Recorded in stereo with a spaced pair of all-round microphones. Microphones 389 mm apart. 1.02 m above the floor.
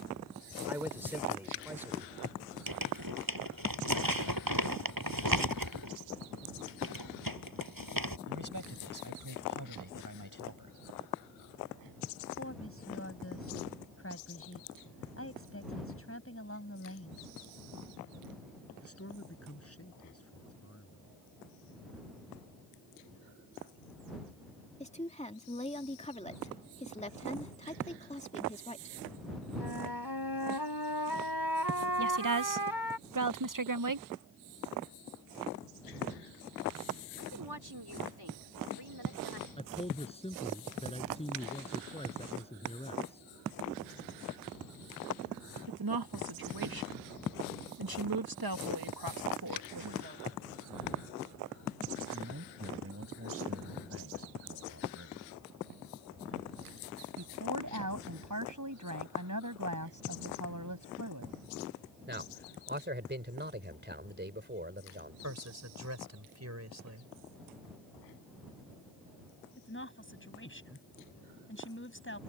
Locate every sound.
0.7 s a man speaking: 5° right (ahead or behind)
2.7 s crumpling: 60° right (ahead or behind)
8.3 s a man speaking: 55° right (ahead or behind)
12.3 s a woman speaking: 35° left (ahead or behind)
18.8 s a man speaking: 35° left (ahead or behind)
24.8 s a woman speaking: 15° left (ahead or behind)
29.6 s a flute: 75° left (ahead or behind)
32.0 s a woman speaking: 55° right (ahead or behind)
37.2 s a woman speaking: 75° right (ahead or behind)
39.6 s a man speaking: 15° left (ahead or behind)
45.7 s a woman speaking: 65° right (ahead or behind)
52.1 s a man speaking: 35° right (ahead or behind)
57.2 s a woman speaking: 50° right (ahead or behind)
62.1 s a man speaking: 25° right (ahead or behind)
65.2 s a man speaking: 45° right (ahead or behind)
69.6 s a woman speaking: 30° left (ahead or behind)